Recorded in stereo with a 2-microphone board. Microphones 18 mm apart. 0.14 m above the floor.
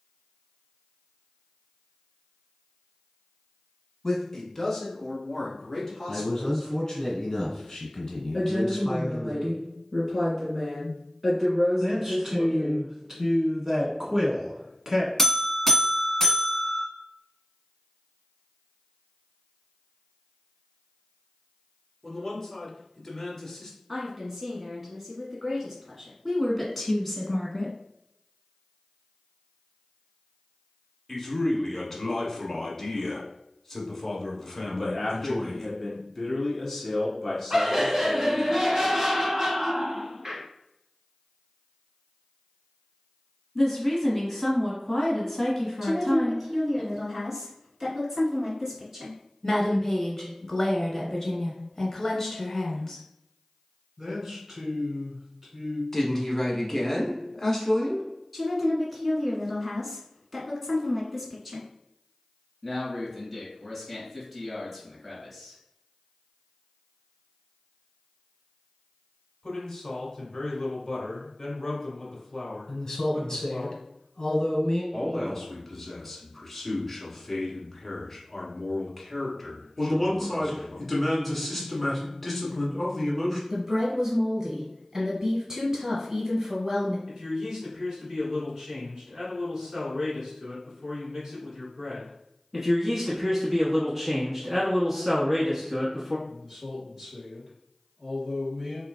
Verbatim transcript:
With a dozen or more great I was hospitals, unfortunate enough, she A continued, to gentleman, inspire me. milady, replied the man. At the Rose That's Episcopal Inn. to to that quill. Cat. On the one side, it demands assistance. I have been seeing their intimacy with the greatest pleasure. We were but two, said Margaret. It's really a delightful idea, said the father of the family. But after he had been bitterly assailed by several This reasoning somewhat quieted Psyche for a time. A peculiar little house that looked something like this picture. Madame Page glared at Virginia and clenched her hands. That's to... to... Didn't he write again? Asked William. She lived in a peculiar little house that looked something like this picture. Now Ruth and Dick were a scant fifty yards from the crevice. Put in salt and very little butter, then rub them with the flour. And the sultan said, although me... All else we possess and pursue shall fade and perish. Our moral character... On the one side, it demands a systematic discipline of the emotion. The bread was moldy, and the beef too tough even for well... If your yeast appears to be a little changed, add a little saleratus to it before you mix it with your bread. If your yeast appears to be a little changed, add a little saleratus to it before... The sultan said, although men...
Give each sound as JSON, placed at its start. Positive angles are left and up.
{"t": 4.0, "sound": "a man speaking", "side_deg": 15, "distance_m": 1.1}
{"t": 6.1, "sound": "a man speaking", "side_deg": 30, "distance_m": 1.8}
{"t": 8.3, "sound": "a woman speaking", "side_deg": -15, "distance_m": 2.0}
{"t": 11.8, "sound": "a man speaking", "side_deg": -25, "distance_m": 1.2}
{"t": 15.2, "sound": "a buzzer", "side_deg": 15, "distance_m": 1.4}
{"t": 22.0, "sound": "a man speaking", "side_deg": 5, "distance_m": 1.3}
{"t": 23.9, "sound": "a woman speaking", "side_deg": -10, "distance_m": 1.1}
{"t": 26.2, "sound": "a woman speaking", "side_deg": 5, "distance_m": 1.1}
{"t": 31.1, "sound": "a man speaking", "side_deg": 20, "distance_m": 1.1}
{"t": 34.8, "sound": "a man speaking", "side_deg": 0, "distance_m": 1.8}
{"t": 37.5, "sound": "laughter", "side_deg": -20, "distance_m": 1.4}
{"t": 43.5, "sound": "a woman speaking", "side_deg": 10, "distance_m": 1.3}
{"t": 45.8, "sound": "a woman speaking", "side_deg": -25, "distance_m": 2.0}
{"t": 49.4, "sound": "a woman speaking", "side_deg": 20, "distance_m": 1.1}
{"t": 54.0, "sound": "a man speaking", "side_deg": -20, "distance_m": 1.6}
{"t": 55.9, "sound": "a woman speaking", "side_deg": 15, "distance_m": 1.1}
{"t": 58.3, "sound": "a woman speaking", "side_deg": -5, "distance_m": 1.5}
{"t": 62.6, "sound": "a man speaking", "side_deg": -10, "distance_m": 2.0}
{"t": 69.4, "sound": "a man speaking", "side_deg": 20, "distance_m": 1.6}
{"t": 72.7, "sound": "a man speaking", "side_deg": 35, "distance_m": 1.4}
{"t": 74.9, "sound": "a man speaking", "side_deg": 5, "distance_m": 1.2}
{"t": 79.8, "sound": "a man speaking", "side_deg": 5, "distance_m": 1.4}
{"t": 83.5, "sound": "a woman speaking", "side_deg": -25, "distance_m": 1.6}
{"t": 87.1, "sound": "a man speaking", "side_deg": -35, "distance_m": 1.7}
{"t": 92.5, "sound": "a man speaking", "side_deg": -10, "distance_m": 1.1}
{"t": 96.3, "sound": "a man speaking", "side_deg": -25, "distance_m": 2.0}